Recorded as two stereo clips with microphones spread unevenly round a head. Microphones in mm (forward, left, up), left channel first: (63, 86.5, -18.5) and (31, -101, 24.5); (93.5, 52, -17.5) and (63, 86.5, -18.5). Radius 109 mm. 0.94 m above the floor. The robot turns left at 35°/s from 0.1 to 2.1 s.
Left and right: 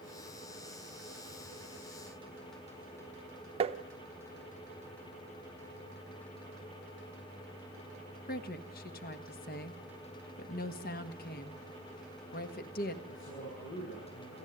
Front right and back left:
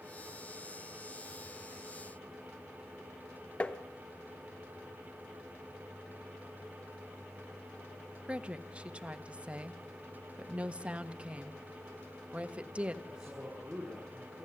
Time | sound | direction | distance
3.6 | tapping | 50° right | 0.7 m
8.3 | a woman speaking | 75° left | 1.5 m
13.1 | a man speaking | 60° left | 8 m